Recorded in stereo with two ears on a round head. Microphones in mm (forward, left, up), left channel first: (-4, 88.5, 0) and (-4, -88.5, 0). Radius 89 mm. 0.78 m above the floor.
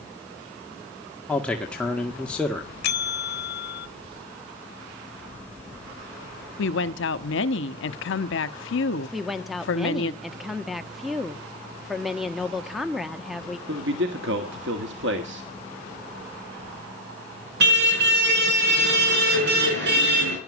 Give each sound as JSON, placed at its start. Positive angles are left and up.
{"t": 1.3, "sound": "a man speaking", "side_deg": 5, "distance_m": 1.9}
{"t": 2.8, "sound": "a bell", "side_deg": 55, "distance_m": 0.9}
{"t": 6.6, "sound": "a woman speaking", "side_deg": 65, "distance_m": 1.2}
{"t": 9.1, "sound": "a woman speaking", "side_deg": 0, "distance_m": 1.4}
{"t": 13.7, "sound": "a man speaking", "side_deg": -60, "distance_m": 2.0}
{"t": 17.6, "sound": "a car horn", "side_deg": -60, "distance_m": 5.5}